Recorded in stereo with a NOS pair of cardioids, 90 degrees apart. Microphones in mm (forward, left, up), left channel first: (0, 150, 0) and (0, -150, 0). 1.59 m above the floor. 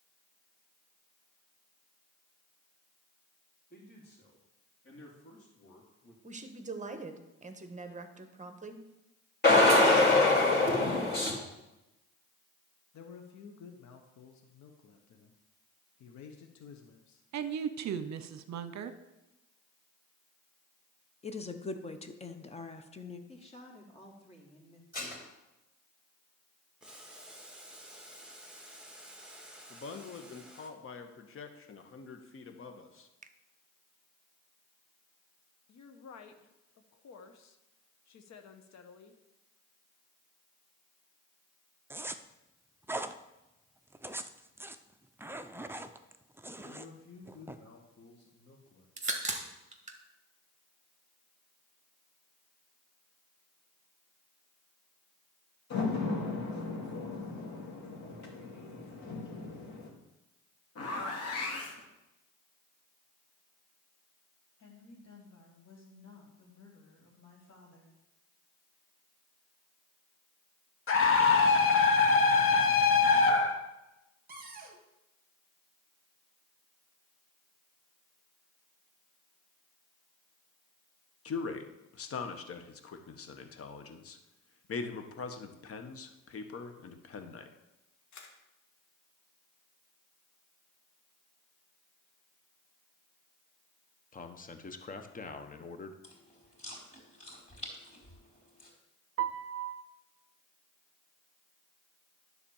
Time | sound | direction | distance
3.7 | a man speaking | 30° left | 3.5 m
6.2 | a woman speaking | 25° right | 1.2 m
9.4 | a drill | 35° left | 3 m
12.9 | a man speaking | 65° left | 1.0 m
17.3 | a woman speaking | 65° right | 0.8 m
21.2 | a woman speaking | 20° left | 1.0 m
23.3 | a woman speaking | 20° left | 2.5 m
24.9 | dishes clattering | 30° left | 4 m
26.8 | boiling | 5° right | 1.5 m
29.7 | a man speaking | 45° left | 1.3 m
33.2 | a finger snap | 25° right | 0.6 m
35.7 | a woman speaking | 60° left | 1.2 m
41.9 | a zipper | 10° right | 0.5 m
46.6 | a man speaking | 35° left | 2 m
49.0 | a crack | 25° right | 1.6 m
55.7 | a door slam | 65° left | 2.5 m
60.8 | a zipper | 50° left | 2 m
64.6 | a woman speaking | 60° left | 3 m
70.9 | a scream | 45° left | 1.7 m
74.3 | a cupboard door | 30° right | 1.5 m
81.2 | a man speaking | 50° left | 1.3 m
88.1 | a camera shutter | 70° left | 1.6 m
94.1 | a man speaking | 25° left | 1.1 m
96.0 | chewing | 25° left | 4 m
99.2 | a piano | 55° right | 0.6 m